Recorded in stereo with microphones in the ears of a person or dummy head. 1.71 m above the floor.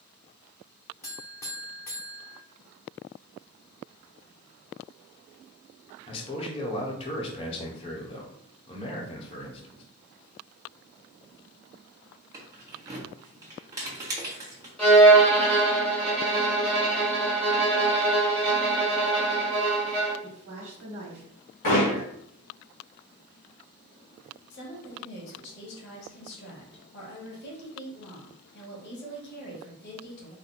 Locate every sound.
1.0 s a buzzer: 15° left (ahead or behind), 0.6 m
6.1 s a man speaking: 30° left (ahead or behind), 0.9 m
12.3 s keys jangling: 20° right (ahead or behind), 1.2 m
14.8 s a violin: 10° left (ahead or behind), 1.7 m
20.2 s a woman speaking: 35° right (ahead or behind), 1.6 m
21.6 s hammering: 35° left (ahead or behind), 2 m
24.5 s a woman speaking: 80° left, 1.7 m